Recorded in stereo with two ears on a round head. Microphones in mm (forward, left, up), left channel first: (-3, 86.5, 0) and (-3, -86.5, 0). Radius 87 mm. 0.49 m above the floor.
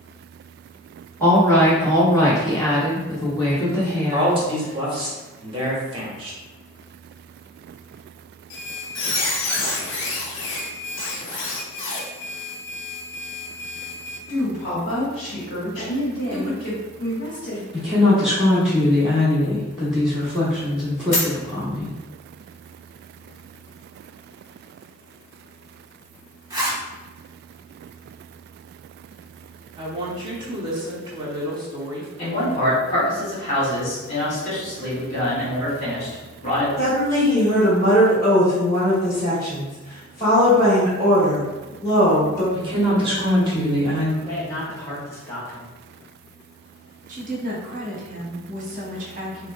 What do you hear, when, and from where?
1.2 s a woman speaking: 10° left (ahead or behind), 1.3 m; by 5.1 s 15° left (ahead or behind), 1.4 m
4.1 s a man speaking: 25° right (ahead or behind), 1.1 m
8.5 s a squeak: 70° left (ahead or behind), 1.0 m
14.3 s a woman speaking: 55° left (ahead or behind), 1.2 m
15.8 s a woman speaking: 30° left (ahead or behind), 1.5 m
17.7 s a woman speaking: centre (ahead or behind), 1.4 m
21.1 s a dropped coin: 45° left (ahead or behind), 1.3 m
26.5 s a zipper: 20° right (ahead or behind), 0.7 m
29.8 s a woman speaking: 25° right (ahead or behind), 0.8 m
32.2 s a man speaking: 35° left (ahead or behind), 1.7 m
36.8 s a woman speaking: 20° left (ahead or behind), 1.6 m
42.5 s a woman speaking: 25° right (ahead or behind), 1.0 m
44.2 s a man speaking: 15° left (ahead or behind), 1.1 m
47.1 s a woman speaking: 40° right (ahead or behind), 1.0 m